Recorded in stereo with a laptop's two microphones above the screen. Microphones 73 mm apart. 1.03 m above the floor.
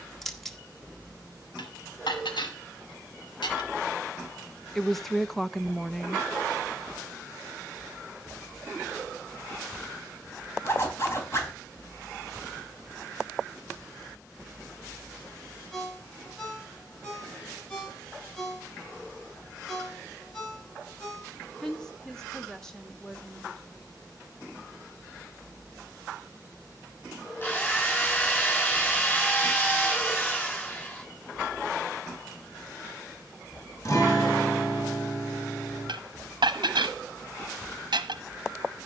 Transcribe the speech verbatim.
It was three o'clock in the morning. Hence his possession was in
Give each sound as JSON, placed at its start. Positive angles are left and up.
{"t": 0.2, "sound": "keys jangling", "side_deg": 0, "distance_m": 1.6}
{"t": 1.6, "sound": "dishes clattering", "side_deg": 85, "distance_m": 2.0}
{"t": 4.8, "sound": "a woman speaking", "side_deg": 5, "distance_m": 0.5}
{"t": 10.6, "sound": "a zipper", "side_deg": 35, "distance_m": 4.5}
{"t": 15.7, "sound": "a ringtone", "side_deg": 10, "distance_m": 6.5}
{"t": 21.6, "sound": "a woman speaking", "side_deg": 5, "distance_m": 2.5}
{"t": 27.4, "sound": "a drill", "side_deg": 30, "distance_m": 8.5}
{"t": 33.9, "sound": "a guitar", "side_deg": 45, "distance_m": 2.0}
{"t": 35.9, "sound": "dishes clattering", "side_deg": -85, "distance_m": 0.9}